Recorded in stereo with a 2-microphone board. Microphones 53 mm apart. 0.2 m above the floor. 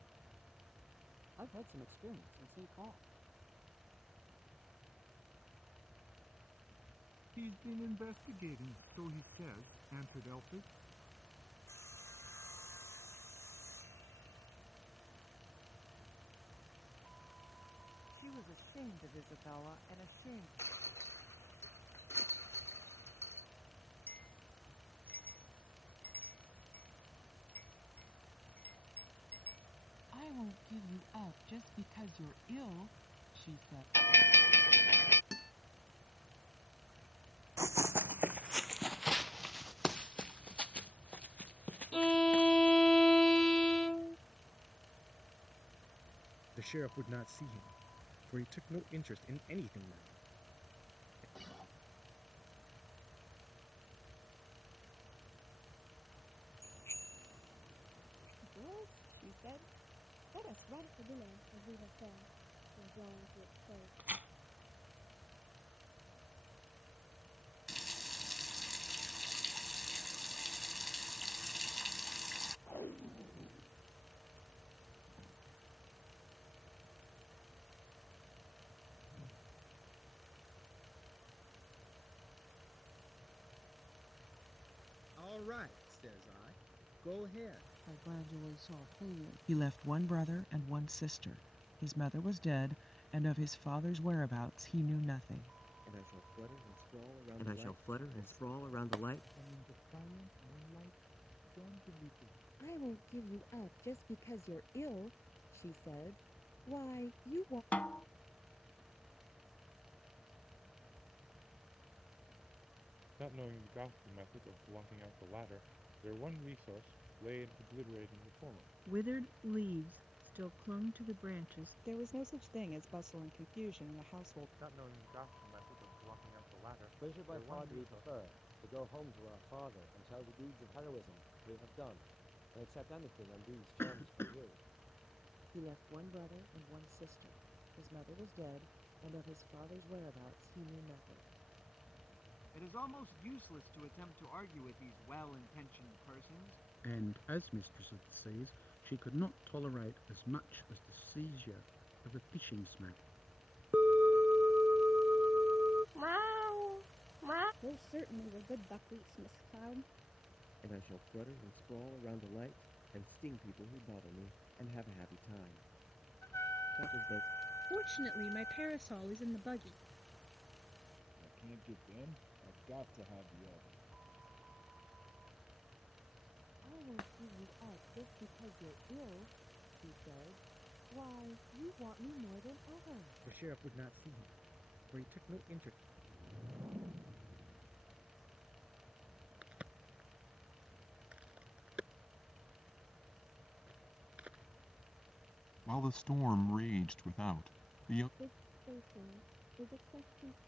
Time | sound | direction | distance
1.4 | a man speaking | 50° right (ahead or behind) | ?
7.4 | a man speaking | 45° right (ahead or behind) | ?
11.7 | sawing | 65° left (ahead or behind) | ?
18.1 | a woman speaking | 60° left (ahead or behind) | ?
20.6 | a rattle | 65° left (ahead or behind) | ?
24.1 | a bell | 35° left (ahead or behind) | ?
30.1 | a woman speaking | 20° right (ahead or behind) | ?
33.9 | a bell | 80° left | ?
35.3 | a guitar | 5° right (ahead or behind) | ?
37.6 | running footsteps | 75° right (ahead or behind) | ?
41.9 | a violin | 20° left (ahead or behind) | ?
46.6 | a man speaking | 5° right (ahead or behind) | ?
51.4 | a guitar | centre (ahead or behind) | ?
56.6 | a bicycle bell | 60° left (ahead or behind) | ?
58.4 | a woman speaking | 50° right (ahead or behind) | ?
61.0 | a woman speaking | 70° right (ahead or behind) | ?
64.0 | tearing paper | 30° right (ahead or behind) | ?
67.7 | a running tap | centre (ahead or behind) | ?
72.7 | tape being pulled | 40° left (ahead or behind) | ?
79.1 | a whoosh | 75° left (ahead or behind) | ?
85.2 | a man speaking | 5° right (ahead or behind) | ?
87.9 | a woman speaking | 15° right (ahead or behind) | ?
89.5 | a woman speaking | 5° left (ahead or behind) | ?
95.9 | a man speaking | 55° right (ahead or behind) | ?
97.4 | a man speaking | 55° left (ahead or behind) | ?
99.4 | a man speaking | 45° left (ahead or behind) | ?
102.6 | a woman speaking | 70° left (ahead or behind) | ?
107.7 | a snare drum | 25° left (ahead or behind) | ?
113.2 | a man speaking | 25° right (ahead or behind) | ?
118.9 | a woman speaking | 35° right (ahead or behind) | ?
121.8 | a woman speaking | 15° right (ahead or behind) | ?
124.6 | a man speaking | 80° right | ?
127.0 | a man speaking | 5° left (ahead or behind) | ?
133.8 | a cough | 55° left (ahead or behind) | ?
135.5 | a woman speaking | 75° right (ahead or behind) | ?
142.5 | a man speaking | 40° left (ahead or behind) | ?
146.8 | a man speaking | 40° left (ahead or behind) | ?
153.7 | a bell | 30° right (ahead or behind) | ?
155.9 | a cat meowing | 30° right (ahead or behind) | ?
157.6 | a woman speaking | 10° right (ahead or behind) | ?
160.6 | a man speaking | 30° left (ahead or behind) | ?
166.2 | a trumpet | 60° left (ahead or behind) | ?
167.7 | a woman speaking | 15° right (ahead or behind) | ?
171.2 | a man speaking | 15° right (ahead or behind) | ?
176.6 | a woman speaking | 55° right (ahead or behind) | ?
183.2 | a man speaking | 35° right (ahead or behind) | ?
185.8 | a whoosh | 80° right | ?
189.4 | a crack | 25° right (ahead or behind) | ?
195.7 | a man speaking | 20° left (ahead or behind) | ?
198.2 | a woman speaking | 30° right (ahead or behind) | ?